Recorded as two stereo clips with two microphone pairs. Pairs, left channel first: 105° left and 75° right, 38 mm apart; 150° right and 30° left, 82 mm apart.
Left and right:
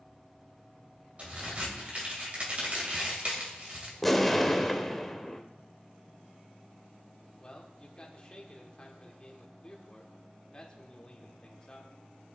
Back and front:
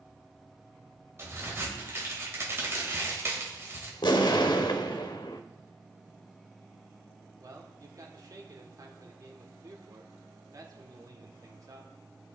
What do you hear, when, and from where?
1.2 s a crack: 25° right, 3.5 m
4.0 s an explosion: 170° right, 0.8 m
7.4 s a man speaking: 45° left, 2 m